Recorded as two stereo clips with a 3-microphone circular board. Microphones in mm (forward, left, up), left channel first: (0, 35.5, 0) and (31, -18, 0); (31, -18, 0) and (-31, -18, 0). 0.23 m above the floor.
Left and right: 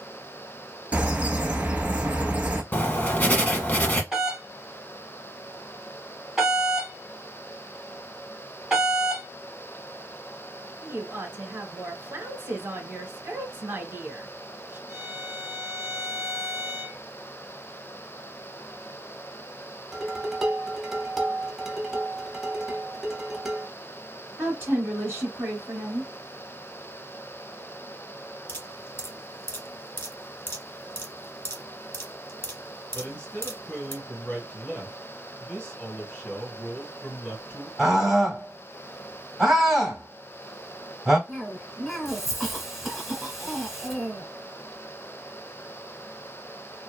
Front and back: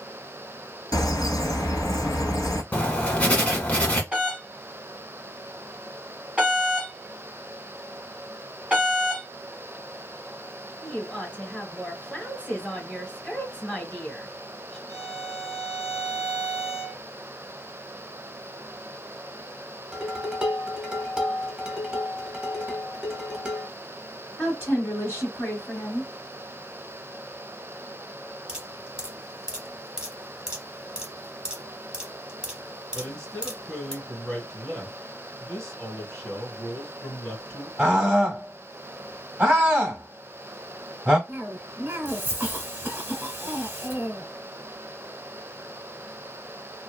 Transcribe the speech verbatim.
You ought to have more flounces on your skirts, my dear. How tenderly she prayed for him. But instead of curling from right to left, this olive shell rolls from left to right. Ah! Ah! Huh? No, no.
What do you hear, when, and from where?
0.9 s a bird: 5° left, 0.6 m
2.7 s writing: 65° left, 0.8 m
4.1 s a doorbell: 120° right, 1.4 m
10.8 s a woman speaking: 65° right, 1.2 m
14.9 s a violin: 35° left, 1.3 m
19.9 s dishes clattering: 130° right, 0.6 m
24.4 s a woman speaking: 30° right, 1.1 m
28.5 s dripping: 110° left, 0.8 m
32.9 s a man speaking: 65° left, 1.9 m
37.8 s a scream: 135° right, 1.0 m
41.3 s a cough: 145° right, 1.1 m